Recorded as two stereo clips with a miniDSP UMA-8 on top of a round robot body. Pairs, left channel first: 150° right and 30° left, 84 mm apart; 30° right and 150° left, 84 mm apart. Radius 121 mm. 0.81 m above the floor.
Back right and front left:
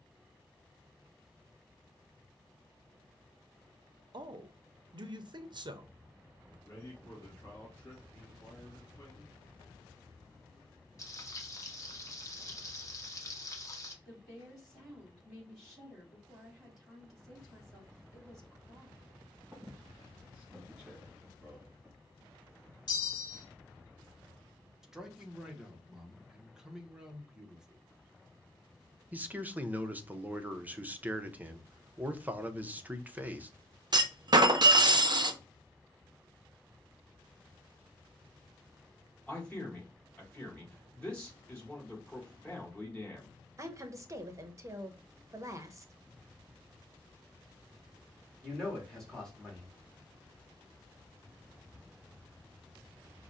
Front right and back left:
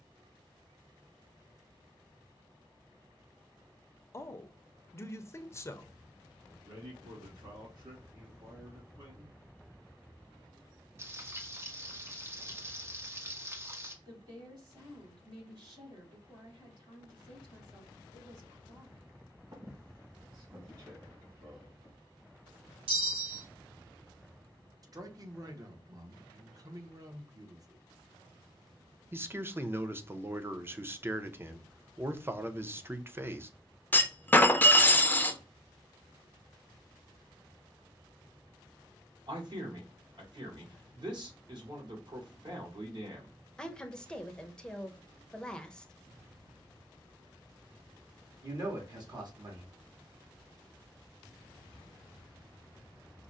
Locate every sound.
4.1 s a man speaking: 20° left, 0.6 m
6.7 s a man speaking: 155° left, 2 m
11.0 s frying: 170° right, 0.9 m
14.1 s a woman speaking: 120° left, 3 m
19.5 s a squeak: 110° left, 1.8 m
22.9 s a bell: 170° left, 0.7 m
24.8 s a man speaking: 115° left, 0.9 m
29.1 s a man speaking: 95° left, 0.6 m
33.9 s a clunk: 30° left, 0.6 m
39.3 s a man speaking: 135° left, 2 m
43.6 s a woman speaking: 45° left, 0.8 m
48.4 s a man speaking: 125° left, 1.6 m